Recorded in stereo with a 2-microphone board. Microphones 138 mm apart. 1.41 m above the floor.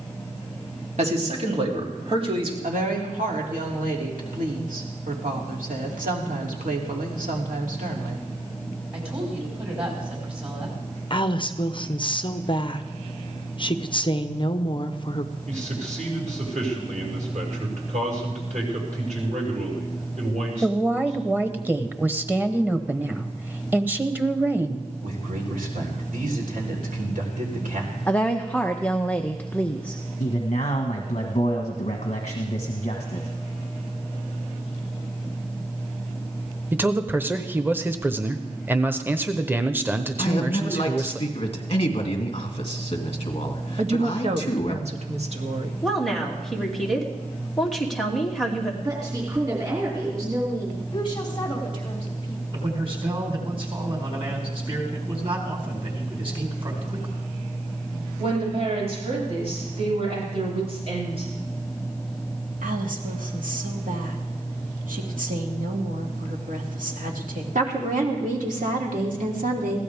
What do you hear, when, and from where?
1.0 s a man speaking: 55° right (ahead or behind), 3 m; by 2.5 s 40° right (ahead or behind), 3.5 m
2.6 s a woman speaking: 85° right, 3 m
8.9 s a woman speaking: 45° right (ahead or behind), 4.5 m
11.1 s a woman speaking: 35° left (ahead or behind), 0.9 m
15.5 s a man speaking: 65° right (ahead or behind), 6 m
20.6 s a woman speaking: 15° right (ahead or behind), 1.0 m
25.0 s a man speaking: 85° right, 4 m
28.1 s a woman speaking: 10° left (ahead or behind), 0.7 m
30.2 s a man speaking: 50° left (ahead or behind), 1.6 m
36.7 s a man speaking: 15° right (ahead or behind), 0.8 m
40.2 s a man speaking: 40° left (ahead or behind), 2.5 m
43.8 s a woman speaking: 50° right (ahead or behind), 1.8 m
45.8 s a woman speaking: centre (ahead or behind), 3 m
48.8 s a woman speaking: 30° right (ahead or behind), 3.5 m
50.9 s a woman speaking: 35° left (ahead or behind), 3 m
52.5 s a man speaking: 40° right (ahead or behind), 4.5 m
58.2 s a woman speaking: 45° right (ahead or behind), 8.5 m
62.6 s a woman speaking: 80° right, 2.5 m
67.5 s a woman speaking: 80° right, 3 m